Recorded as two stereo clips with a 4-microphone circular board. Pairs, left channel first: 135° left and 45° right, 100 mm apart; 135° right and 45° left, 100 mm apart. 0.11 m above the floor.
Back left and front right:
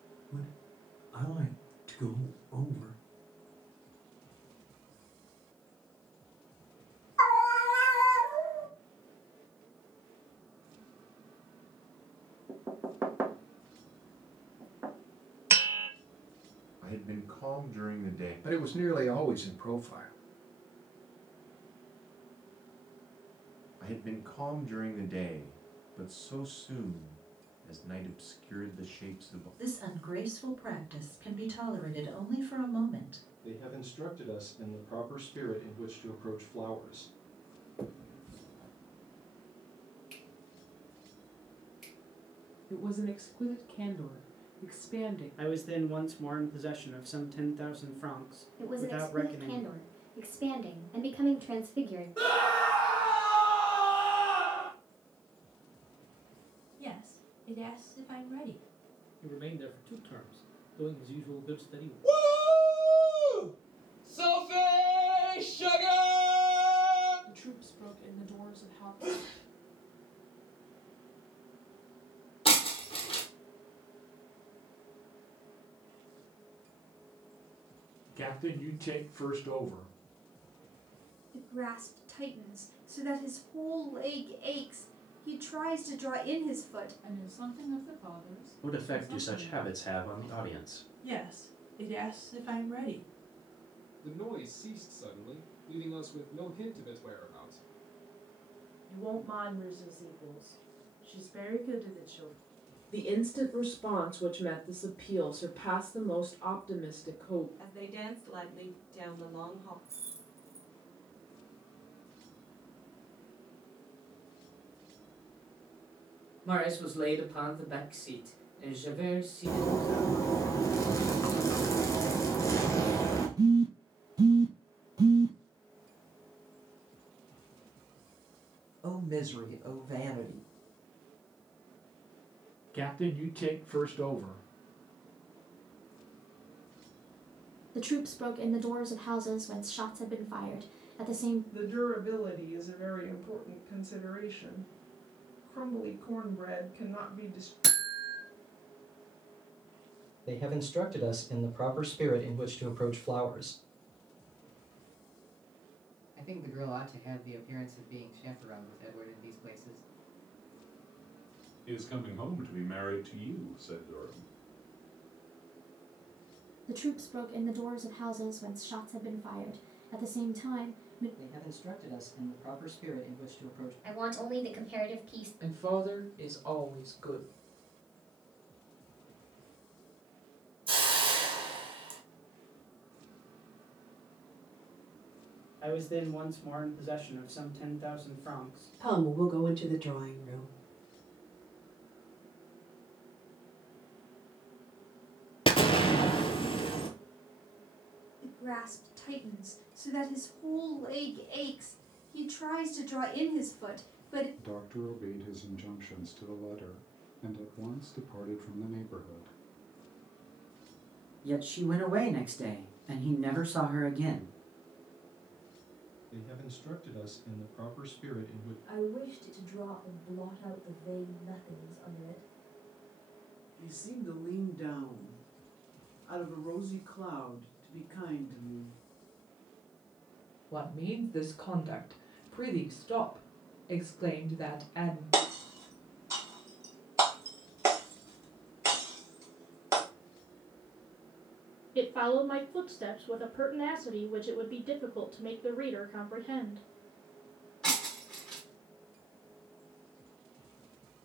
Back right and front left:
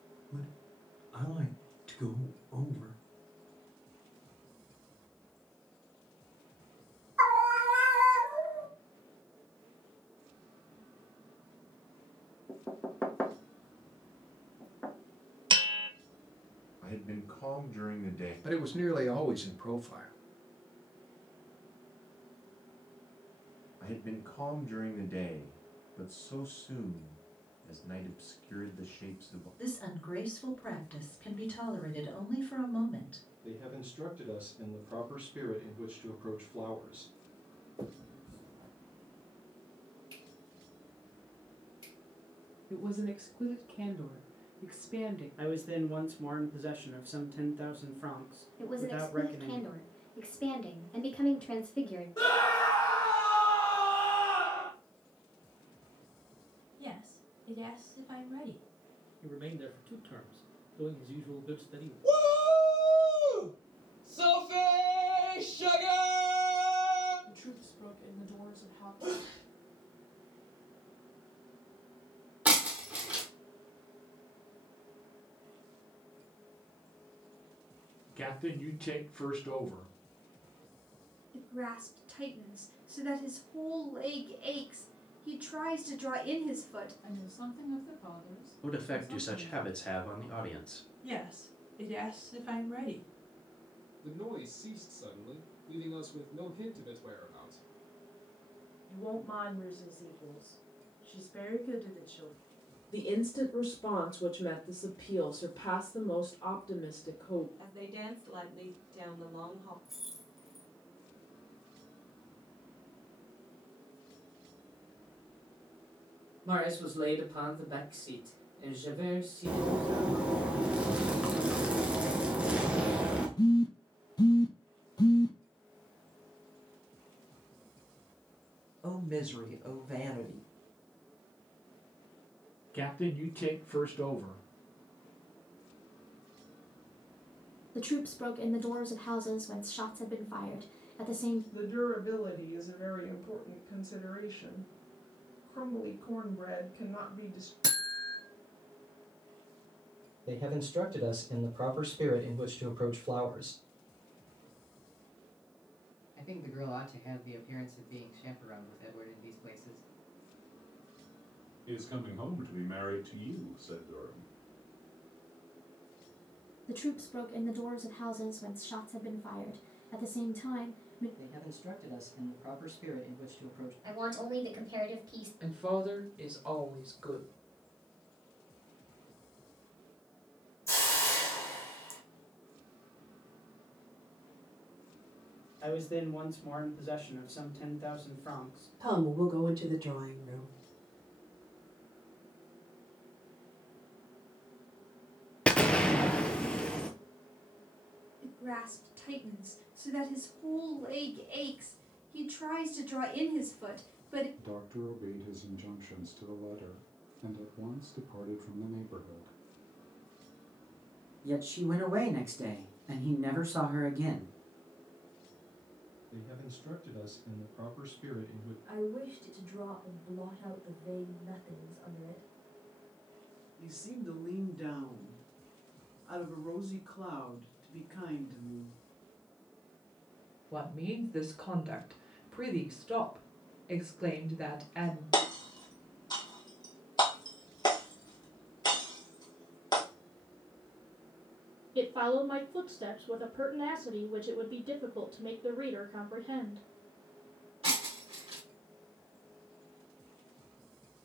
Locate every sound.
0.3 s a man speaking: 155° left, 1.9 m
7.2 s a scream: 105° left, 1.4 m
12.5 s knocking: 80° right, 0.8 m
15.5 s a bell: 20° left, 0.6 m
16.8 s a man speaking: 85° right, 1.5 m
18.4 s a man speaking: 135° left, 1.1 m
23.8 s a man speaking: 140° right, 1.4 m
29.6 s a woman speaking: 85° right, 1.7 m
33.4 s a man speaking: 105° left, 1.5 m
37.8 s a finger snap: 45° left, 2.5 m
42.7 s a woman speaking: 85° left, 1.4 m
45.4 s a man speaking: 45° left, 1.1 m
48.6 s a woman speaking: 80° right, 1.3 m
52.2 s a scream: 160° right, 2.0 m
56.8 s a woman speaking: 75° left, 3.5 m
59.2 s a man speaking: 95° left, 1.6 m
62.0 s a shout: 50° left, 3 m
67.3 s a woman speaking: 155° right, 2.5 m
69.0 s a sneeze: 65° left, 3 m
72.5 s breaking glass: 120° left, 1.3 m
78.2 s a man speaking: 155° left, 1.5 m
81.3 s a woman speaking: 15° right, 1.3 m
87.0 s a woman speaking: 100° right, 2 m
88.6 s a man speaking: 150° left, 1.3 m
91.0 s a woman speaking: 10° right, 1.7 m
94.0 s a man speaking: 30° left, 3 m
98.9 s a woman speaking: 90° right, 1.1 m
102.9 s a woman speaking: 165° right, 2 m
107.6 s a woman speaking: 65° left, 2.5 m
109.8 s keys jangling: 130° left, 0.8 m
116.5 s a man speaking: 35° left, 2.5 m
119.5 s a zipper: 110° left, 0.9 m
123.4 s a phone buzzing: 90° right, 0.5 m
128.8 s a woman speaking: 25° right, 1.3 m
132.7 s a man speaking: 170° right, 1.5 m
137.8 s a woman speaking: 110° right, 1.1 m
141.5 s a woman speaking: 170° right, 2.5 m
147.6 s a buzzer: 45° left, 1.6 m
150.3 s a man speaking: 40° left, 3 m
156.2 s a man speaking: 95° right, 2.0 m
161.7 s a man speaking: 50° left, 2.5 m
166.7 s a woman speaking: 80° right, 1.8 m
171.2 s a man speaking: straight ahead, 1.7 m
173.8 s a woman speaking: 30° left, 2.5 m
175.4 s a woman speaking: 20° right, 1.5 m
180.7 s a hiss: 75° right, 1.1 m
185.6 s a man speaking: straight behind, 1.9 m
188.8 s a woman speaking: 60° left, 3 m
195.5 s an explosion: 150° left, 0.5 m
198.2 s a woman speaking: 100° left, 2 m
204.4 s a man speaking: 55° left, 2.5 m
211.2 s a man speaking: 15° left, 1.3 m
216.1 s a man speaking: 55° left, 1.9 m
218.7 s a woman speaking: 100° left, 2 m
223.6 s a woman speaking: 115° left, 1.7 m
230.5 s a woman speaking: 125° left, 1.6 m
235.1 s hammering: 100° right, 1.2 m
241.8 s a woman speaking: 30° left, 3 m
247.6 s breaking glass: 50° left, 2.5 m